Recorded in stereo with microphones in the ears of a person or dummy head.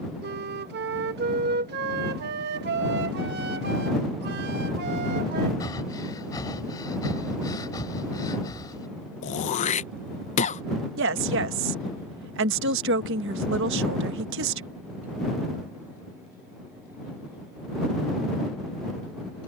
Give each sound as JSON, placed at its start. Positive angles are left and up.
{"t": 0.2, "sound": "a flute", "side_deg": -70}
{"t": 5.6, "sound": "breathing", "side_deg": 20}
{"t": 9.2, "sound": "throat clearing", "side_deg": 35}
{"t": 11.0, "sound": "a woman speaking", "side_deg": -80}